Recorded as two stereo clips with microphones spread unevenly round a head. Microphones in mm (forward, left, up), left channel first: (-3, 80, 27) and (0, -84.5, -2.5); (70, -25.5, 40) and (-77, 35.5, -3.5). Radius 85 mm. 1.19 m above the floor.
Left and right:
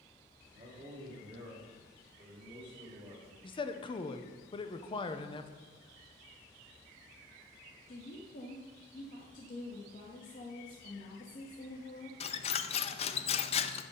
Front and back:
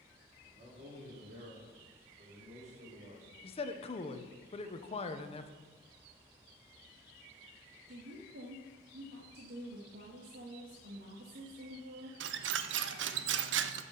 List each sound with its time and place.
0.6 s a man speaking: 155° right, 3.5 m
3.4 s a man speaking: 35° left, 0.8 m
7.9 s a woman speaking: 135° left, 1.4 m
12.2 s a squeak: 135° left, 0.5 m